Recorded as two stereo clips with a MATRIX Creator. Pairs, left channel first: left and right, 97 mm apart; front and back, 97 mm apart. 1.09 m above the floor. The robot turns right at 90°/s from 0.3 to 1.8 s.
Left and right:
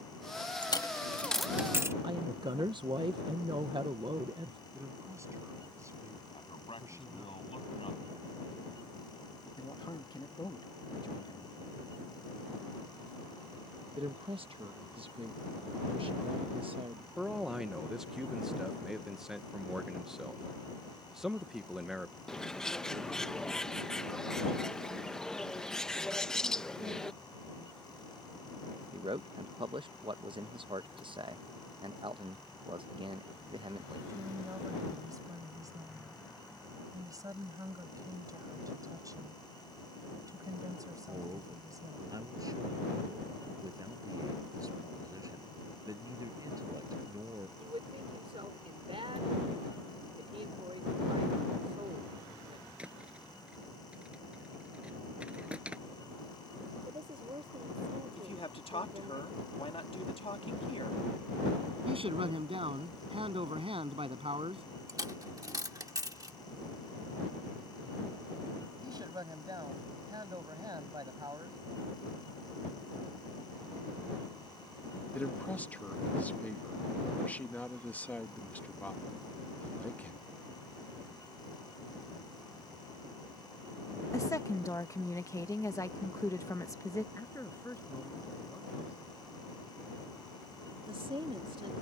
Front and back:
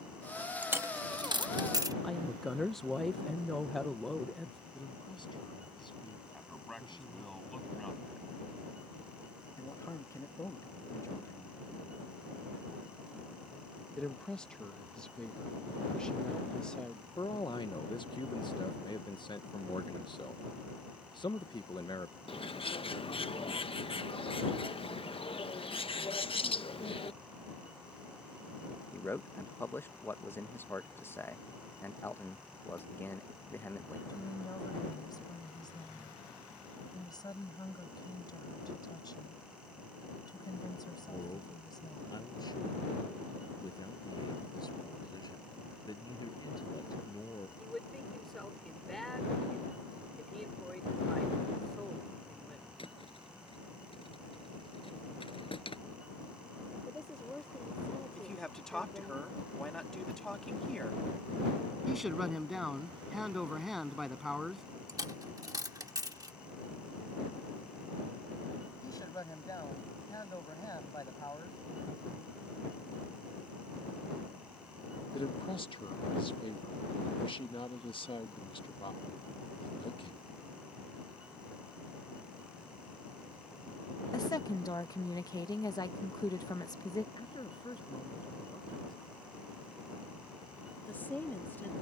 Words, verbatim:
I am a gunner's wife and know how to load and Rexville looking up. And what harm can it bode? Rejoined her. It impressed her in his favor, for she nodded his head. For all I know, this Cuban stuff may have been sent from Morgan himself. Some of the people in Mariposa. He wrote and published what was in his heart to say, and Alton was again vehemently. And over him was one of his name, and a sudden hunger came to her to touch him, to convince herself oh, that he was not. I will show you, without the aid of this proposition, that neither intellect nor... He would think himself in bad repute if he employed the title solely. But this is worse than insanity. If you have to talk to her, why not do the talking here? You should run him down, hand over hand, by the powers. You should run him down, hand over hand, by the powers. It impressed her in his favor, for she nodded aside to Mister Bob. Like him. A second door communicating, as I concluded from its position. After a first moment of reluctance, the same instant.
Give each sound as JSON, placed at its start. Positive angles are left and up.
{"t": 0.6, "sound": "a dropped coin", "azimuth_deg": 110}
{"t": 2.0, "sound": "a woman speaking", "azimuth_deg": -85}
{"t": 4.7, "sound": "a man speaking", "azimuth_deg": -30}
{"t": 6.3, "sound": "a man speaking", "azimuth_deg": 85}
{"t": 9.6, "sound": "a man speaking", "azimuth_deg": 55}
{"t": 14.0, "sound": "a man speaking", "azimuth_deg": -80}
{"t": 17.2, "sound": "a man speaking", "azimuth_deg": -5}
{"t": 22.3, "sound": "a bird", "azimuth_deg": 5}
{"t": 28.9, "sound": "a man speaking", "azimuth_deg": -65}
{"t": 34.1, "sound": "a woman speaking", "azimuth_deg": -40}
{"t": 41.1, "sound": "a man speaking", "azimuth_deg": -40}
{"t": 47.6, "sound": "a man speaking", "azimuth_deg": -85}
{"t": 52.8, "sound": "a thud", "azimuth_deg": -10}
{"t": 56.8, "sound": "a woman speaking", "azimuth_deg": -80}
{"t": 58.2, "sound": "a man speaking", "azimuth_deg": 85}
{"t": 61.9, "sound": "a man speaking", "azimuth_deg": -95}
{"t": 64.9, "sound": "a dropped coin", "azimuth_deg": -135}
{"t": 68.8, "sound": "a man speaking", "azimuth_deg": -50}
{"t": 75.1, "sound": "a man speaking", "azimuth_deg": 20}
{"t": 84.1, "sound": "a woman speaking", "azimuth_deg": 40}
{"t": 87.1, "sound": "a man speaking", "azimuth_deg": 30}
{"t": 90.8, "sound": "a woman speaking", "azimuth_deg": -70}